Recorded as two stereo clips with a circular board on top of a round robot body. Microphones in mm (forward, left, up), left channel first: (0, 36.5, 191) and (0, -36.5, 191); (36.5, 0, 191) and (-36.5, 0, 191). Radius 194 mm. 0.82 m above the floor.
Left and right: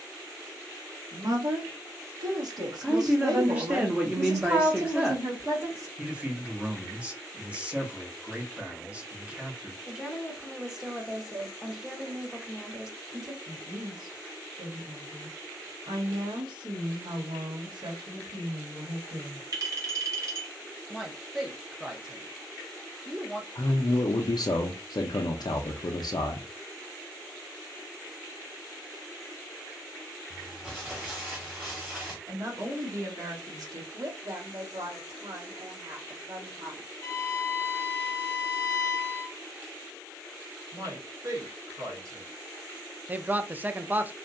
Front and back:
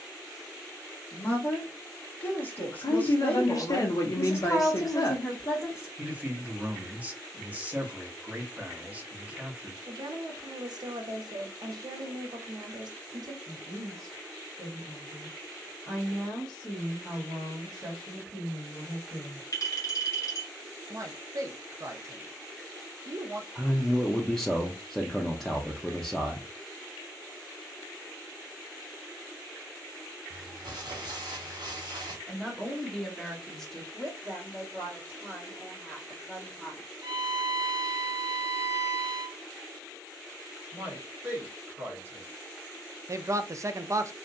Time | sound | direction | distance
1.1 | a woman speaking | 65° right | 1.2 m
2.8 | a woman speaking | 20° right | 0.7 m
4.2 | a woman speaking | 50° right | 1.4 m
6.0 | a man speaking | 140° right | 1.1 m
9.9 | a woman speaking | 175° right | 0.7 m
13.5 | a woman speaking | 85° right | 1.3 m
19.5 | a clink | 45° right | 1.4 m
20.9 | a man speaking | 170° right | 0.7 m
23.6 | a man speaking | 85° left | 0.5 m
30.3 | crumpling | 165° right | 1.1 m
32.3 | a woman speaking | 85° right | 1.3 m
33.9 | a woman speaking | 65° right | 1.2 m
37.0 | a violin | 165° left | 0.6 m
40.7 | a man speaking | 120° right | 1.3 m
43.1 | a man speaking | 150° right | 0.5 m